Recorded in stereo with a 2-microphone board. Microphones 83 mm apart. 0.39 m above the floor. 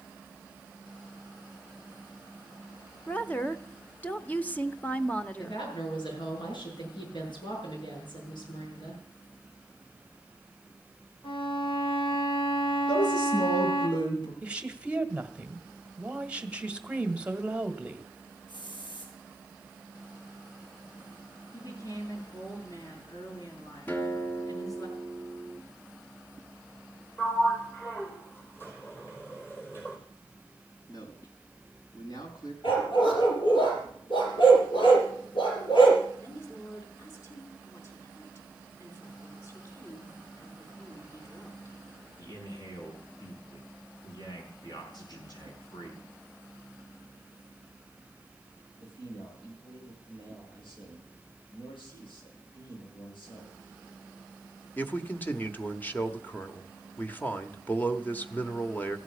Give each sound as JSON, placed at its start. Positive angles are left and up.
{"t": 3.1, "sound": "a woman speaking", "side_deg": 20, "distance_m": 0.8}
{"t": 5.4, "sound": "a woman speaking", "side_deg": 70, "distance_m": 6.5}
{"t": 11.2, "sound": "a violin", "side_deg": 80, "distance_m": 3.5}
{"t": 12.9, "sound": "a woman speaking", "side_deg": 70, "distance_m": 7.5}
{"t": 14.4, "sound": "a woman speaking", "side_deg": -15, "distance_m": 1.3}
{"t": 18.5, "sound": "a hiss", "side_deg": 70, "distance_m": 4.0}
{"t": 21.5, "sound": "a woman speaking", "side_deg": 45, "distance_m": 5.5}
{"t": 23.9, "sound": "a guitar", "side_deg": 25, "distance_m": 3.5}
{"t": 27.2, "sound": "a sliding door", "side_deg": 25, "distance_m": 5.0}
{"t": 30.9, "sound": "a man speaking", "side_deg": 55, "distance_m": 5.5}
{"t": 32.6, "sound": "a dog barking", "side_deg": 80, "distance_m": 4.5}
{"t": 36.2, "sound": "a woman speaking", "side_deg": 35, "distance_m": 5.0}
{"t": 42.2, "sound": "a man speaking", "side_deg": 55, "distance_m": 6.0}
{"t": 48.8, "sound": "a man speaking", "side_deg": 80, "distance_m": 8.0}
{"t": 54.8, "sound": "a man speaking", "side_deg": 20, "distance_m": 1.1}